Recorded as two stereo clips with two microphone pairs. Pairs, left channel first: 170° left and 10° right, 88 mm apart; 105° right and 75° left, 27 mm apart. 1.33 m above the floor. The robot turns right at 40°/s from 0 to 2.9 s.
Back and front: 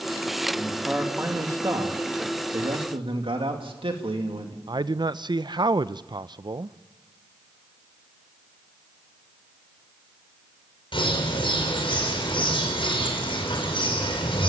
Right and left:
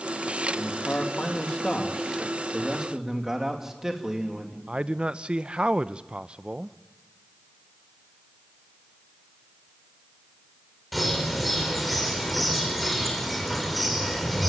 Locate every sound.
0.6 s a man speaking: 100° right, 2.5 m; by 4.6 s 5° right, 2.5 m
4.7 s a man speaking: 20° left, 0.5 m
10.9 s a bird: 160° left, 4 m